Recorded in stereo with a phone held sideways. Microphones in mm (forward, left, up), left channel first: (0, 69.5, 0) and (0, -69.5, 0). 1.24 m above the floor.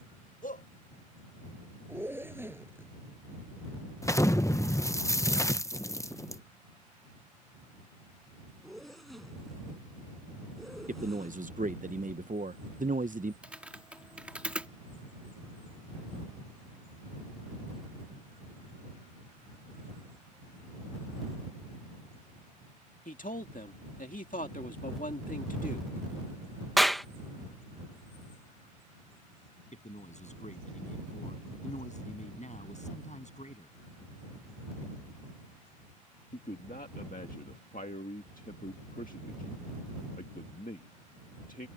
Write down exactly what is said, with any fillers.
If the noise was great that he made before, the noise that he... He told them that he thought there was but one thing to do. If the noise was great that he made before, the noise that he made now was sometimes greater. He could not imagine a fiery, tempered personage like the Knave take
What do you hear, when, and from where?
0.4 s a shout: 85° left
1.9 s a zipper: 15° right (ahead or behind)
4.0 s an explosion: 20° left (ahead or behind)
8.6 s a zipper: centre (ahead or behind)
10.9 s a man speaking: 70° right (ahead or behind)
13.4 s typing on a keyboard: 10° right (ahead or behind)
23.1 s a man speaking: 75° left (ahead or behind)
26.8 s a clap: centre (ahead or behind)
29.7 s a man speaking: 55° left (ahead or behind)
36.3 s a man speaking: 80° left